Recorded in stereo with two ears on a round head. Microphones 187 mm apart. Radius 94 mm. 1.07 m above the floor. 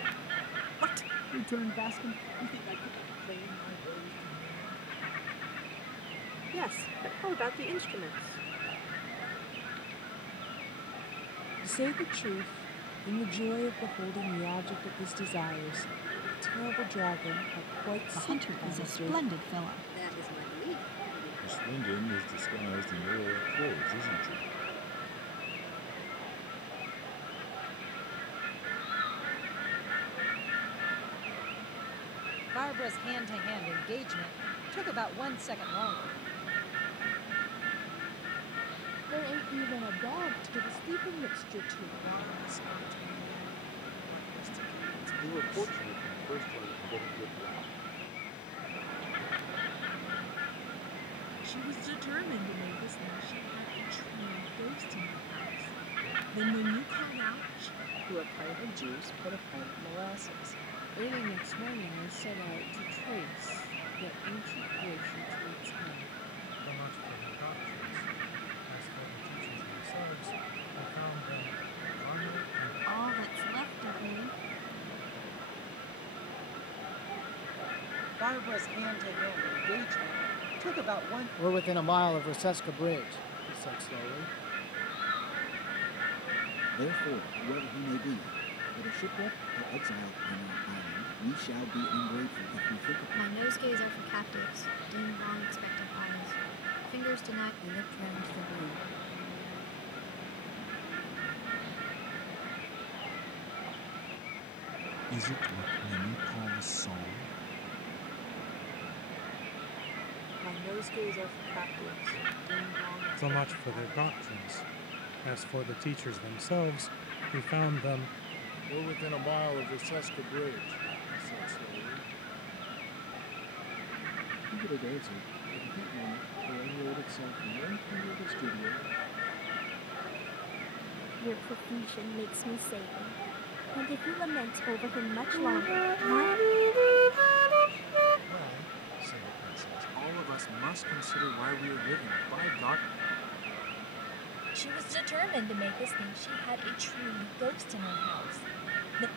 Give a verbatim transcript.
What? Returned Bascom. You think I could claim my ability to hear? Yes, but how about the instruments? To say the truth, in the joy of beholding the object of his desires, the terrible dragon had quite the hunter is a splendid fellow. That is my belief. Miss Linden is disguised in royal clothes, isn't she? Barbara's hand-to-hand engagement took about one second longer. There ain't even a dog to give a sleeping mixture to. We were fortunate in the first one to get a good laugh. She was determined to make us know she had a trained ghost in the house. Then when you called out, she threw a pint of juice, put a pint of molasses. Early next morning, I set out to trace that ancient grocer to its home. So much for the doctors. As for the teachers themselves, I found them honored and all that's left of me. Barbara's hand-to-hand engagement took about one... We're within a mile of Roseska Bridge, he said slowly. Therefore, whoever he may be, whether shipwrecked or exiled on our island, we shall be ungrateful if we think of it. My nosegays are for captives, dim, long, expectant eyes. Fingers tonight, we look round to the blue. Is it what many call a soul? My nosegays are for captives, dim, long, so much for their doctrines. As for the teachers themselves, we found them. We're within a mile of Roseska Bridge, he said slowly. He could have answered, but at that moment, the unrolled itself in one corner of the studio. Your profusion makes me say them, and if you lament over him much longer, my... Well, said the princess, all of us must consider why we are living. By God... She was determined to make us think she had a true ghost in her house. That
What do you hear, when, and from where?
0.8 s a man speaking: 70° right (ahead or behind); by 4.8 s 50° left (ahead or behind)
6.5 s a woman speaking: 10° right (ahead or behind)
11.6 s a woman speaking: 25° left (ahead or behind)
18.1 s a woman speaking: 25° right (ahead or behind)
19.9 s a woman speaking: 50° left (ahead or behind)
21.4 s a man speaking: 40° left (ahead or behind)
32.5 s a woman speaking: centre (ahead or behind)
39.1 s a woman speaking: 20° right (ahead or behind)
42.0 s a woman speaking: 75° left (ahead or behind)
45.2 s a man speaking: 20° left (ahead or behind)
51.4 s a woman speaking: 70° right (ahead or behind)
58.1 s a woman speaking: 15° right (ahead or behind)
61.0 s a woman speaking: 30° left (ahead or behind)
66.7 s a man speaking: 65° left (ahead or behind)
72.9 s a woman speaking: 80° right
78.2 s a woman speaking: 15° right (ahead or behind)
81.4 s a man speaking: 25° left (ahead or behind)
86.7 s a man speaking: 55° left (ahead or behind)
93.2 s a woman speaking: 70° left (ahead or behind)
97.6 s a woman speaking: 40° left (ahead or behind)
105.1 s a man speaking: 15° left (ahead or behind)
110.4 s a woman speaking: 15° right (ahead or behind)
113.2 s a man speaking: 45° left (ahead or behind)
118.7 s a man speaking: 40° left (ahead or behind)
124.5 s a man speaking: 45° left (ahead or behind)
131.2 s a woman speaking: 10° left (ahead or behind)
135.3 s a flute: 25° right (ahead or behind)
138.3 s a man speaking: 60° right (ahead or behind)
139.9 s a man speaking: 75° right (ahead or behind)
144.6 s a woman speaking: 35° right (ahead or behind)